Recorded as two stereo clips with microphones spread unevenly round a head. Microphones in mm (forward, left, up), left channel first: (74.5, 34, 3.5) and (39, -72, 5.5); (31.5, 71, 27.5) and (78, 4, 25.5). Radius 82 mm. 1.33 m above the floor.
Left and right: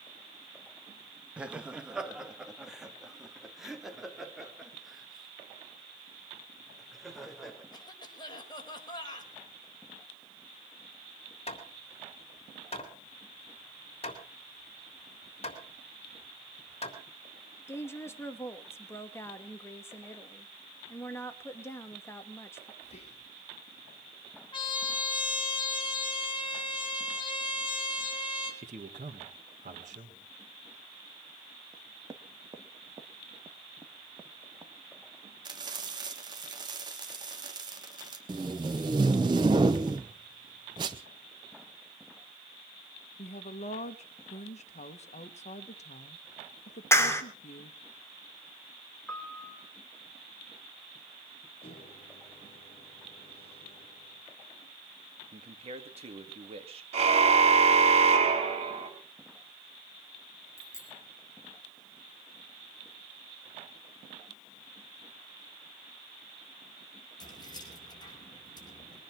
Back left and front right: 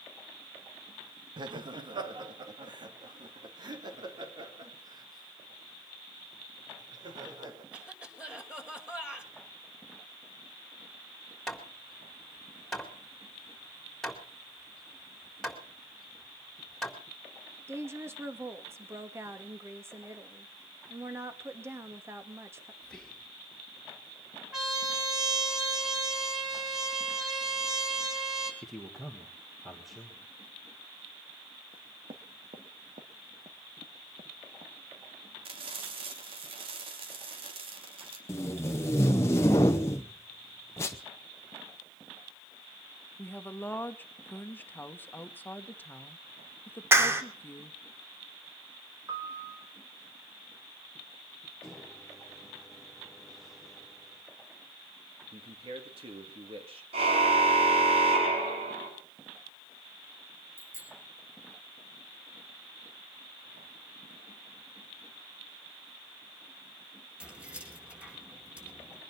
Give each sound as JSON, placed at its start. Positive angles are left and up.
{"t": 1.4, "sound": "laughter", "azimuth_deg": -30, "distance_m": 1.6}
{"t": 7.7, "sound": "a cough", "azimuth_deg": 20, "distance_m": 5.0}
{"t": 11.5, "sound": "hammering", "azimuth_deg": 40, "distance_m": 3.5}
{"t": 17.7, "sound": "a woman speaking", "azimuth_deg": 5, "distance_m": 2.5}
{"t": 22.8, "sound": "whispering", "azimuth_deg": 45, "distance_m": 1.7}
{"t": 24.5, "sound": "a trumpet", "azimuth_deg": 25, "distance_m": 4.5}
{"t": 28.6, "sound": "a man speaking", "azimuth_deg": -145, "distance_m": 1.7}
{"t": 31.7, "sound": "knocking", "azimuth_deg": -50, "distance_m": 2.0}
{"t": 35.5, "sound": "frying", "azimuth_deg": -55, "distance_m": 3.0}
{"t": 38.3, "sound": "tape being pulled", "azimuth_deg": -170, "distance_m": 0.8}
{"t": 43.2, "sound": "a woman speaking", "azimuth_deg": 55, "distance_m": 1.7}
{"t": 46.9, "sound": "a clap", "azimuth_deg": 5, "distance_m": 2.5}
{"t": 49.1, "sound": "a piano", "azimuth_deg": -10, "distance_m": 2.5}
{"t": 51.6, "sound": "a microwave", "azimuth_deg": 40, "distance_m": 4.0}
{"t": 55.3, "sound": "a man speaking", "azimuth_deg": -80, "distance_m": 2.5}
{"t": 56.9, "sound": "a car horn", "azimuth_deg": -80, "distance_m": 4.0}
{"t": 60.6, "sound": "a bicycle bell", "azimuth_deg": 5, "distance_m": 5.5}
{"t": 67.2, "sound": "keys jangling", "azimuth_deg": 20, "distance_m": 6.0}